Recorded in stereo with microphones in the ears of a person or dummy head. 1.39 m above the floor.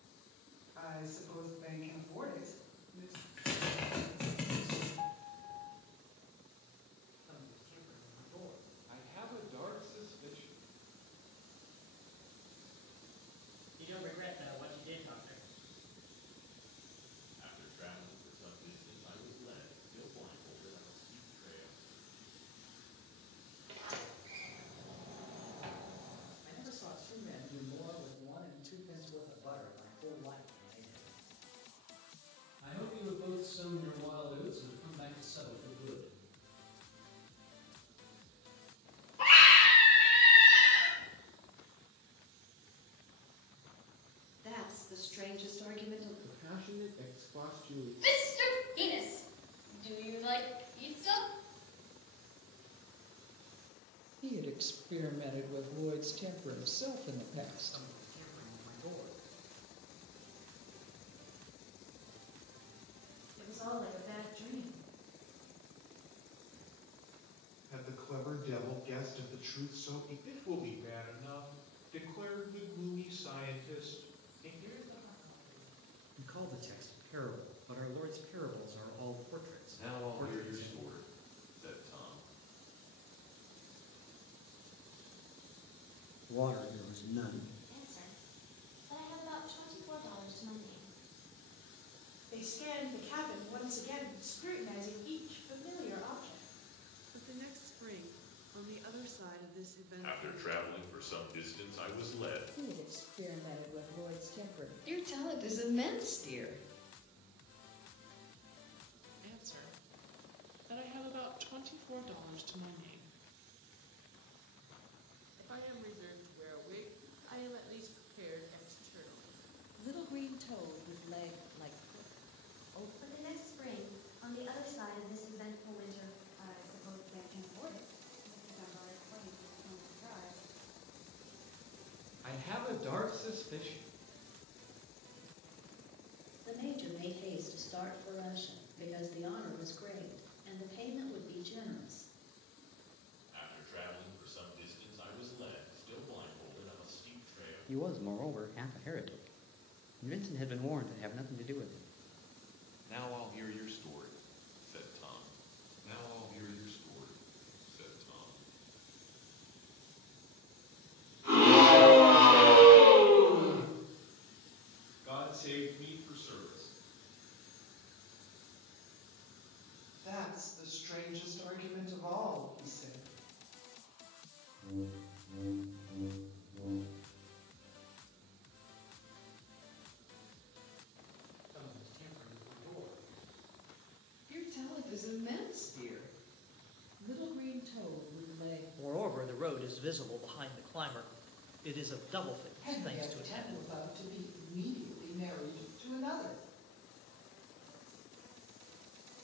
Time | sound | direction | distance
0.8 | a woman speaking | 5° right (ahead or behind) | 2.5 m
3.1 | a zipper | 5° left (ahead or behind) | 0.9 m
5.0 | a piano | 20° left (ahead or behind) | 0.5 m
7.3 | a man speaking | 5° right (ahead or behind) | 2.5 m
8.9 | a man speaking | 30° right (ahead or behind) | 0.9 m
13.8 | a man speaking | 80° right | 0.9 m
17.4 | a man speaking | 5° left (ahead or behind) | 1.4 m
23.7 | a sliding door | 30° right (ahead or behind) | 0.7 m
26.4 | a man speaking | 50° left (ahead or behind) | 1.1 m
32.6 | a man speaking | 30° right (ahead or behind) | 1.6 m
39.2 | a scream | 30° left (ahead or behind) | 1.8 m
44.4 | a woman speaking | 10° right (ahead or behind) | 1.7 m
46.2 | a man speaking | 40° right (ahead or behind) | 0.5 m
48.0 | a shout | 40° left (ahead or behind) | 1.6 m
54.2 | a woman speaking | 35° right (ahead or behind) | 0.6 m
57.7 | a man speaking | 80° right | 1.1 m
63.4 | a woman speaking | 20° right (ahead or behind) | 2.5 m
67.7 | a man speaking | 5° left (ahead or behind) | 3.5 m
70.2 | a man speaking | 25° left (ahead or behind) | 3.5 m
74.6 | a woman speaking | 50° right (ahead or behind) | 1.3 m
76.2 | a man speaking | 65° right (ahead or behind) | 0.7 m
79.7 | a man speaking | 10° left (ahead or behind) | 2.5 m
86.3 | a man speaking | 70° left (ahead or behind) | 0.8 m
87.7 | a woman speaking | 15° left (ahead or behind) | 2 m
92.3 | a woman speaking | 35° left (ahead or behind) | 1.6 m
97.1 | a woman speaking | 55° right (ahead or behind) | 0.5 m
100.0 | a man speaking | 55° left (ahead or behind) | 1.2 m
102.6 | a woman speaking | 20° right (ahead or behind) | 0.7 m
104.9 | a woman speaking | centre (ahead or behind) | 1.0 m
109.2 | a woman speaking | 45° right (ahead or behind) | 0.5 m
115.4 | a woman speaking | 70° right (ahead or behind) | 0.6 m
119.8 | a woman speaking | 65° left (ahead or behind) | 0.8 m
123.0 | a woman speaking | 65° left (ahead or behind) | 1.4 m
126.4 | a woman speaking | 10° left (ahead or behind) | 0.7 m
132.2 | a man speaking | 5° right (ahead or behind) | 0.8 m
136.4 | a woman speaking | 20° left (ahead or behind) | 1.6 m
143.3 | a man speaking | 30° right (ahead or behind) | 2.5 m
147.7 | a man speaking | 10° left (ahead or behind) | 0.5 m
152.8 | a man speaking | 15° left (ahead or behind) | 0.9 m
155.8 | a man speaking | 35° left (ahead or behind) | 1.8 m
161.3 | a scream | 15° right (ahead or behind) | 1.6 m
165.0 | a man speaking | 5° left (ahead or behind) | 3 m
170.0 | a woman speaking | 20° right (ahead or behind) | 1.9 m
174.6 | a whoosh | 20° right (ahead or behind) | 0.8 m
181.5 | a man speaking | 25° right (ahead or behind) | 2 m
184.3 | a woman speaking | 10° right (ahead or behind) | 1.6 m
187.0 | a woman speaking | 65° right (ahead or behind) | 0.6 m
188.8 | a man speaking | 5° right (ahead or behind) | 0.6 m
192.6 | a woman speaking | 5° right (ahead or behind) | 2.5 m